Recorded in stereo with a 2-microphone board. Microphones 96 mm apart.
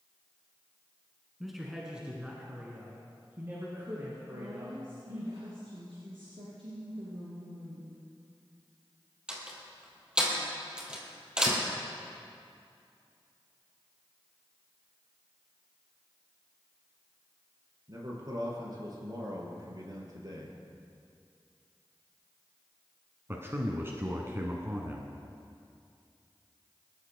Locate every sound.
1.4 s a man speaking: centre (ahead or behind), 2 m; by 5.3 s 35° right (ahead or behind), 4 m
4.3 s a woman speaking: 65° right (ahead or behind), 5 m
9.3 s a door slam: 10° right (ahead or behind), 3 m
17.9 s a man speaking: 45° right (ahead or behind), 4 m
23.3 s a man speaking: 25° right (ahead or behind), 1.4 m